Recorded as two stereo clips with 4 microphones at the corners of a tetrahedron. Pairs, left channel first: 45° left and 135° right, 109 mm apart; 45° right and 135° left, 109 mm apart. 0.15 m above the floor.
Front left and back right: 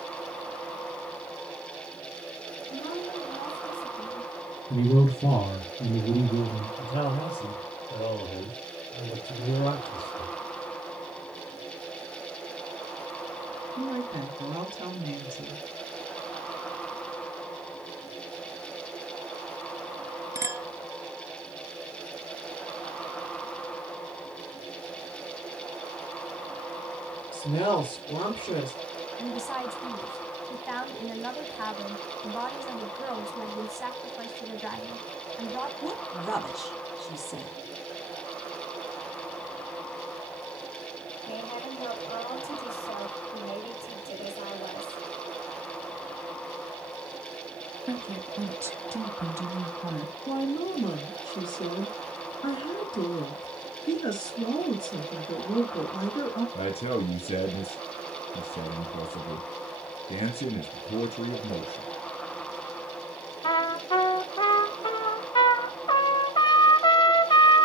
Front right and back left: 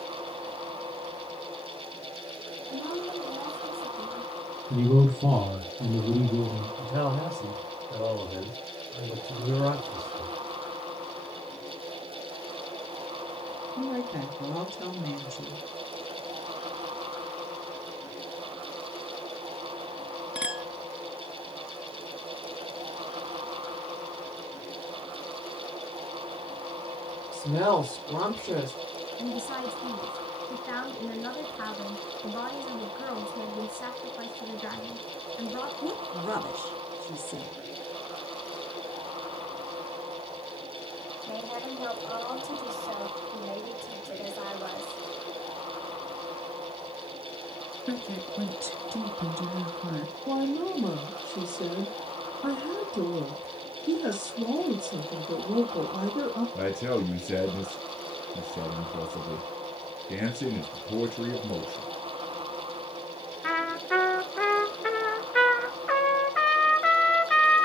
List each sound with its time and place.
2.7 s a woman speaking: 90° left, 2.5 m
4.7 s a man speaking: 100° left, 3.5 m
6.8 s a man speaking: 80° left, 3.5 m
13.8 s a woman speaking: 165° right, 2 m
20.4 s a clink: 160° right, 0.7 m
27.3 s a woman speaking: 85° left, 4 m
29.2 s a woman speaking: 40° right, 1.5 m
35.8 s a woman speaking: 140° left, 1.3 m
41.3 s a woman speaking: 75° left, 4.5 m
47.9 s a woman speaking: 175° left, 1.2 m
50.3 s a woman speaking: 90° left, 2.5 m
56.5 s a man speaking: 60° left, 3 m
63.4 s a trumpet: 35° left, 0.7 m